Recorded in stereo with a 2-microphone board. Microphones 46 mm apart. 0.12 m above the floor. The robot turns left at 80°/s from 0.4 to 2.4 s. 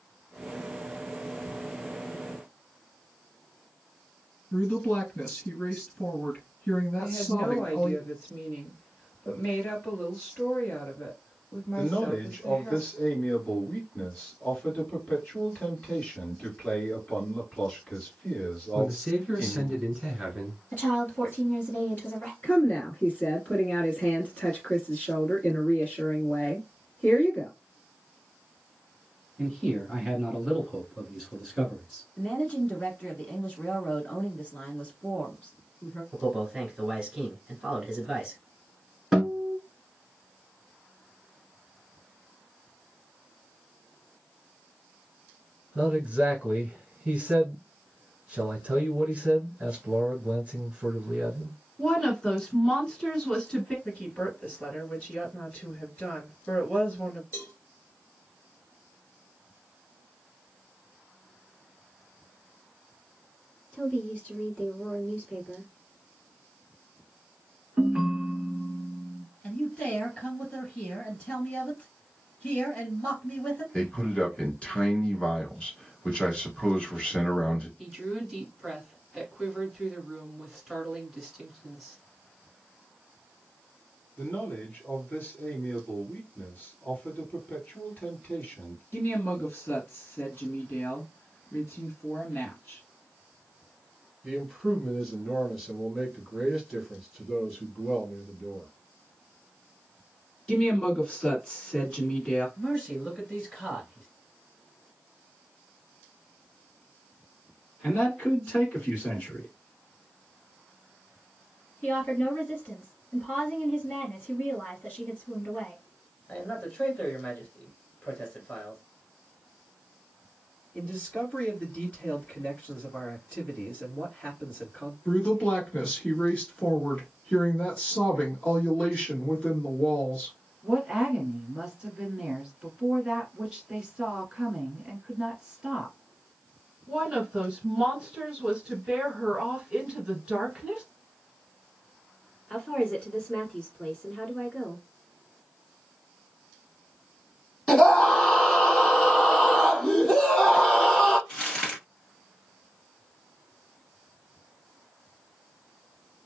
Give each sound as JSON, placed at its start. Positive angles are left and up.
{"t": 4.5, "sound": "a woman speaking", "side_deg": 30, "distance_m": 1.8}
{"t": 7.0, "sound": "a woman speaking", "side_deg": 40, "distance_m": 2.0}
{"t": 11.8, "sound": "a man speaking", "side_deg": 35, "distance_m": 2.0}
{"t": 18.8, "sound": "a man speaking", "side_deg": -15, "distance_m": 1.2}
{"t": 20.7, "sound": "a woman speaking", "side_deg": 50, "distance_m": 2.0}
{"t": 22.4, "sound": "a woman speaking", "side_deg": 35, "distance_m": 1.4}
{"t": 29.4, "sound": "a man speaking", "side_deg": 5, "distance_m": 1.3}
{"t": 32.2, "sound": "a woman speaking", "side_deg": 30, "distance_m": 1.3}
{"t": 36.1, "sound": "a man speaking", "side_deg": -15, "distance_m": 1.3}
{"t": 39.1, "sound": "a guitar", "side_deg": 5, "distance_m": 1.9}
{"t": 45.8, "sound": "a man speaking", "side_deg": -30, "distance_m": 1.1}
{"t": 51.8, "sound": "a woman speaking", "side_deg": 20, "distance_m": 1.1}
{"t": 53.9, "sound": "a woman speaking", "side_deg": 40, "distance_m": 2.0}
{"t": 57.3, "sound": "a cowbell", "side_deg": 40, "distance_m": 1.6}
{"t": 63.7, "sound": "a woman speaking", "side_deg": 30, "distance_m": 1.6}
{"t": 67.8, "sound": "a ringtone", "side_deg": -20, "distance_m": 0.5}
{"t": 69.4, "sound": "a man speaking", "side_deg": 25, "distance_m": 1.6}
{"t": 73.7, "sound": "a man speaking", "side_deg": 25, "distance_m": 1.3}
{"t": 77.8, "sound": "a woman speaking", "side_deg": 0, "distance_m": 1.5}
{"t": 84.2, "sound": "a man speaking", "side_deg": 40, "distance_m": 1.9}
{"t": 88.9, "sound": "a woman speaking", "side_deg": 45, "distance_m": 2.0}
{"t": 94.2, "sound": "a man speaking", "side_deg": 5, "distance_m": 1.9}
{"t": 100.5, "sound": "a woman speaking", "side_deg": 25, "distance_m": 1.5}
{"t": 102.6, "sound": "a man speaking", "side_deg": 15, "distance_m": 1.8}
{"t": 107.8, "sound": "a man speaking", "side_deg": 30, "distance_m": 1.8}
{"t": 111.8, "sound": "a woman speaking", "side_deg": 45, "distance_m": 2.0}
{"t": 116.3, "sound": "a man speaking", "side_deg": 35, "distance_m": 1.7}
{"t": 120.7, "sound": "a man speaking", "side_deg": 35, "distance_m": 2.0}
{"t": 125.0, "sound": "a woman speaking", "side_deg": 25, "distance_m": 1.5}
{"t": 130.6, "sound": "a woman speaking", "side_deg": -15, "distance_m": 1.5}
{"t": 136.9, "sound": "a woman speaking", "side_deg": -20, "distance_m": 1.4}
{"t": 142.5, "sound": "a woman speaking", "side_deg": 20, "distance_m": 1.7}
{"t": 147.7, "sound": "a scream", "side_deg": 10, "distance_m": 1.1}
{"t": 151.3, "sound": "crumpling", "side_deg": 20, "distance_m": 1.3}